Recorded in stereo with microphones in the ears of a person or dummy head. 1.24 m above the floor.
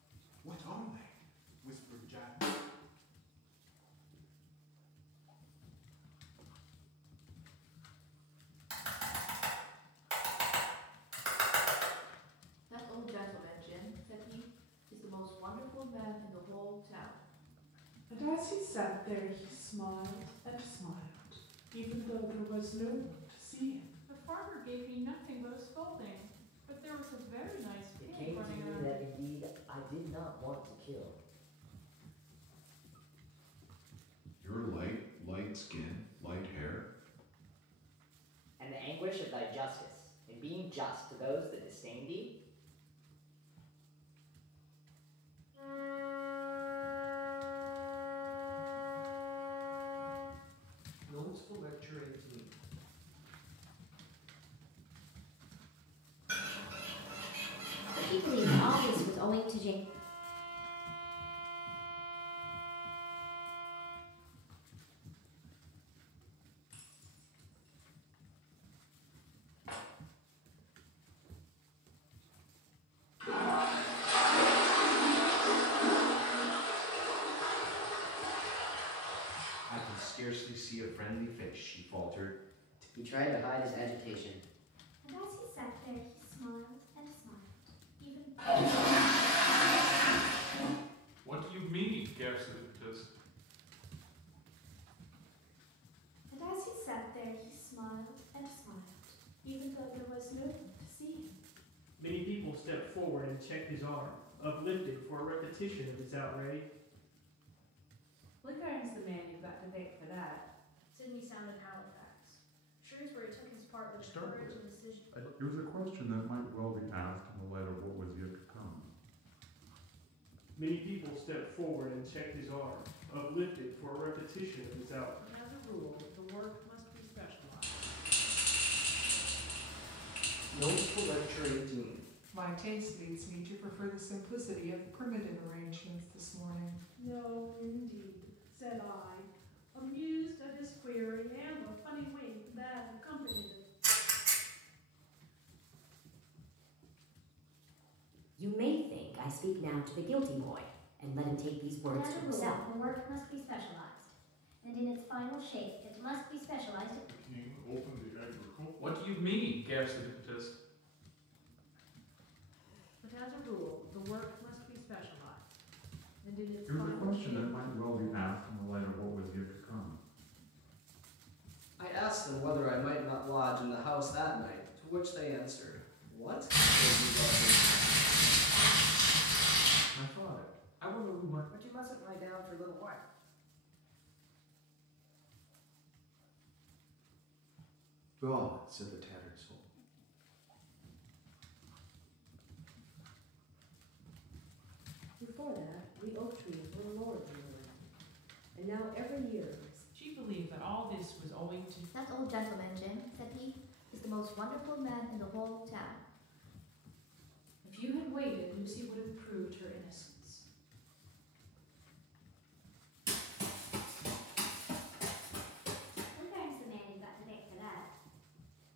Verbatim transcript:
What are they? Whispered Jack. That old gentleman, Jim, said he, is the most wonderful man in the whole town. And as he sat there, he smiled and smiled, even though there was no one to see him. The farmer gave me nothing but a scolding, but there was a very nice pig running around. It came to me that indeed I did not want to kill. Your light, light skin, light hair, and the anguish of thy justice, in being just to those that disdain thee. Notes for lecture eighteen. But he believed all this was owing to Jane. Scarcely see a friendly face, she faltered. He tried to hide his agitation. And as he sat there, he smiled and smiled, even... What do you mean, Gersitus? And as he sat there, he smiled and smiled, even though there was no one to see him. Many people stepped forward and checked his arm, uplifted for a repetition of his outrage. Lickarden's the man you've got to thank for that. Sidney sounded Halifax. Shrewsbury took his part with courage and decision. It was a question that might well be asked in the light of what was yet to come. Many people stepped forward and checked his arm, uplifted for a repetition of his outrage. As a rule, the work must be specialized. Notes for lecture eighteen. My taste leads me to prefer the simplicity of the primitive arrangements this morning. No, indeed, said I, amused at his query and the funny wink that accompanied it. You may think I speak now to the guilty boy, and let him take these words to himself. The work must be specialized, and in its final shape, it must be specialized. The king opened the agriculture. What do you mean, Gersitus? But as a rule, the work must be specialized, and in its final shape... Here's a question that might well be asked in the light of what was yet to come. I asked them whether I might not lodge in the house that night, to which they answered, "What?" My father, I wonder who might... But you mustn't lie down for a little while. God, said the tattered soul. Before that, we oak trees were lords in the land. And now every year... She believed that all this was owing to... That old gentleman, Jim, said he, is the most wonderful man in the whole town. If you had waited, Lucy would have proved her innocence. Sometimes the man you've got to thank for that.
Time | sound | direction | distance
0.4 | a man speaking | 5° left (ahead or behind) | 1.4 m
2.4 | a snare drum | 40° left (ahead or behind) | 0.6 m
8.7 | typing on a keyboard | 5° right (ahead or behind) | 1.0 m
12.7 | a woman speaking | 65° left (ahead or behind) | 1.0 m
18.1 | a woman speaking | 10° left (ahead or behind) | 0.8 m
24.1 | a woman speaking | 55° right (ahead or behind) | 0.9 m
28.0 | a man speaking | 10° right (ahead or behind) | 0.6 m
34.4 | a man speaking | 35° left (ahead or behind) | 1.0 m
38.6 | a man speaking | 15° right (ahead or behind) | 0.5 m
45.5 | a flute | 50° right (ahead or behind) | 0.8 m
51.0 | a man speaking | 50° left (ahead or behind) | 1.5 m
56.3 | a bird | 10° right (ahead or behind) | 0.6 m
58.0 | a woman speaking | 50° left (ahead or behind) | 0.7 m
59.8 | a violin | 65° left (ahead or behind) | 1.3 m
66.7 | keys jangling | 35° left (ahead or behind) | 1.2 m
73.2 | a toilet flushing | 30° left (ahead or behind) | 1.0 m
79.7 | a man speaking | 60° left (ahead or behind) | 1.6 m
83.0 | a man speaking | 35° left (ahead or behind) | 0.8 m
85.0 | a woman speaking | 65° left (ahead or behind) | 1.6 m
88.4 | a toilet flushing | 35° left (ahead or behind) | 0.8 m
91.2 | a man speaking | centre (ahead or behind) | 1.2 m
96.3 | a woman speaking | 55° left (ahead or behind) | 1.0 m
102.0 | a man speaking | 70° left (ahead or behind) | 0.8 m
108.4 | a woman speaking | 10° left (ahead or behind) | 1.3 m
110.9 | a woman speaking | 45° left (ahead or behind) | 1.2 m
114.0 | a man speaking | 70° left (ahead or behind) | 0.6 m
115.4 | a man speaking | 65° right (ahead or behind) | 0.7 m
120.6 | a man speaking | 15° left (ahead or behind) | 0.8 m
125.2 | a woman speaking | 35° left (ahead or behind) | 0.5 m
127.6 | a bell | 35° left (ahead or behind) | 1.0 m
130.5 | a man speaking | 15° left (ahead or behind) | 0.9 m
132.3 | a woman speaking | 10° right (ahead or behind) | 1.1 m
137.0 | a woman speaking | 45° left (ahead or behind) | 1.0 m
143.3 | a camera shutter | 65° right (ahead or behind) | 0.8 m
148.4 | a woman speaking | 45° right (ahead or behind) | 0.6 m
151.9 | a woman speaking | 60° left (ahead or behind) | 1.2 m
157.1 | a man speaking | 60° left (ahead or behind) | 1.7 m
158.8 | a man speaking | 60° left (ahead or behind) | 1.2 m
163.0 | a woman speaking | 65° left (ahead or behind) | 0.5 m
166.7 | a man speaking | 65° left (ahead or behind) | 1.2 m
171.8 | a man speaking | 45° left (ahead or behind) | 0.8 m
176.5 | crumpling | 20° left (ahead or behind) | 1.5 m
179.9 | a man speaking | 75° left (ahead or behind) | 1.2 m
181.5 | a man speaking | 10° right (ahead or behind) | 0.7 m
188.2 | a man speaking | 25° right (ahead or behind) | 0.9 m
195.2 | a woman speaking | 35° right (ahead or behind) | 0.5 m
199.9 | a woman speaking | 40° right (ahead or behind) | 0.7 m
201.9 | a woman speaking | 60° left (ahead or behind) | 0.6 m
207.6 | a woman speaking | 45° left (ahead or behind) | 1.6 m
213.1 | running footsteps | 25° right (ahead or behind) | 1.4 m
216.2 | a woman speaking | 25° left (ahead or behind) | 0.9 m